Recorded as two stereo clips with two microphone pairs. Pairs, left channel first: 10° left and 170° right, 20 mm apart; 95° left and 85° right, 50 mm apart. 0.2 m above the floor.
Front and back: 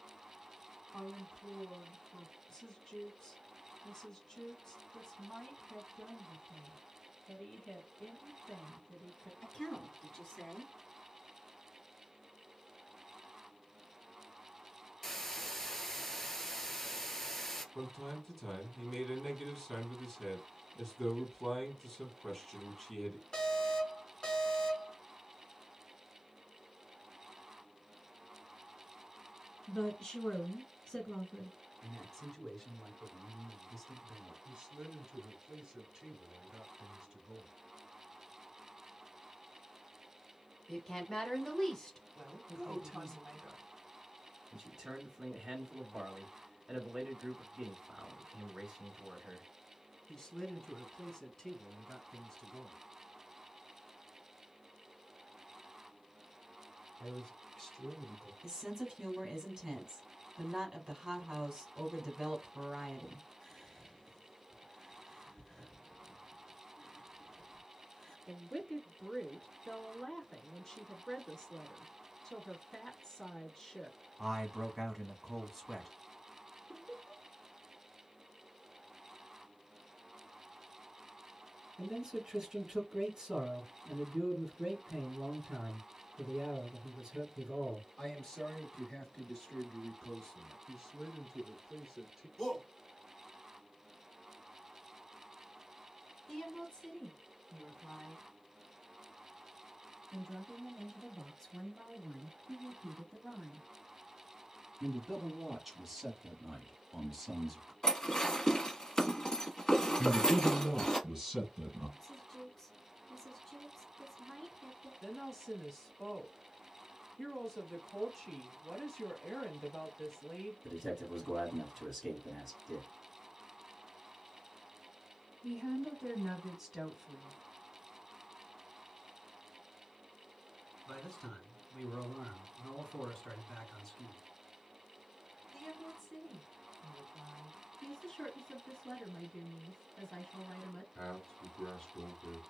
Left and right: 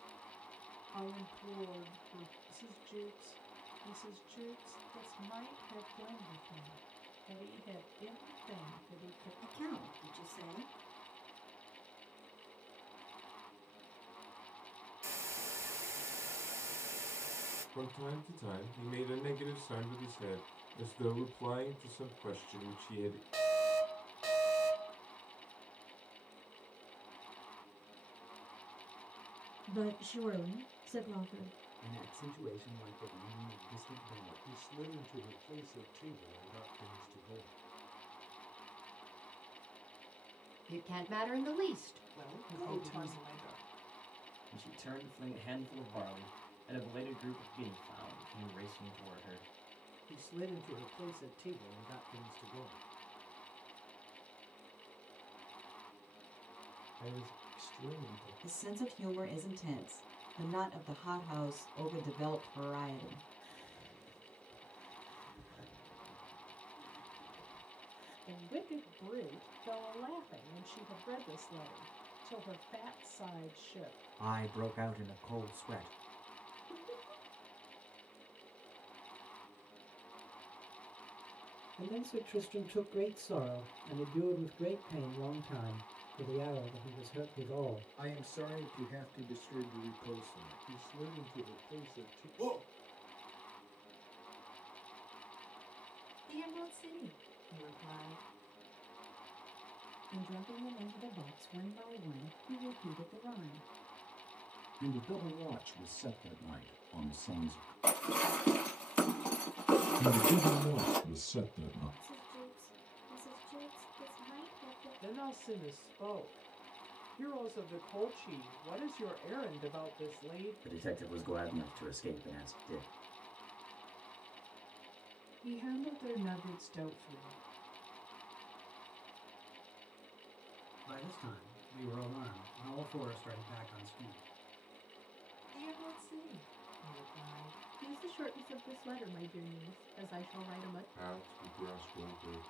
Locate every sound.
0.9 s a woman speaking: 20° right, 1.7 m
2.5 s a woman speaking: 25° right, 1.5 m
9.4 s a woman speaking: 55° left, 1.7 m
15.0 s a hiss: 70° right, 0.8 m
17.8 s a man speaking: 85° left, 1.9 m
23.3 s an alarm: 20° left, 1.6 m
29.7 s a woman speaking: 15° left, 2.0 m
31.8 s a man speaking: 75° left, 1.8 m
34.5 s a man speaking: 135° right, 1.1 m
40.7 s a woman speaking: 25° right, 1.3 m
42.1 s a woman speaking: 145° right, 1.0 m
44.5 s a man speaking: 175° right, 1.0 m
50.1 s a man speaking: 45° right, 1.6 m
57.0 s a man speaking: 35° right, 1.6 m
58.4 s a woman speaking: 140° right, 1.3 m
63.4 s whispering: 10° left, 1.2 m
68.3 s a woman speaking: 40° left, 1.3 m
74.2 s a man speaking: 85° right, 1.2 m
76.7 s laughter: 5° right, 1.6 m
81.8 s a man speaking: 155° left, 1.7 m
88.0 s a man speaking: 40° right, 1.0 m
90.7 s a man speaking: 100° right, 1.7 m
92.4 s a shout: 55° right, 1.2 m
96.3 s a woman speaking: 25° left, 2.0 m
100.1 s a woman speaking: straight ahead, 1.3 m
104.8 s a man speaking: 110° left, 1.3 m
107.8 s dishes clattering: 45° left, 1.0 m
110.0 s a man speaking: 170° right, 1.7 m
112.0 s a woman speaking: 75° right, 1.6 m
115.0 s a woman speaking: 85° right, 1.6 m
120.6 s a man speaking: 105° left, 1.7 m
125.4 s a woman speaking: 100° right, 1.0 m
130.9 s a man speaking: 75° left, 2.0 m
135.5 s a woman speaking: 145° left, 1.0 m
137.8 s a woman speaking: 15° left, 1.1 m
140.9 s a man speaking: 55° left, 1.6 m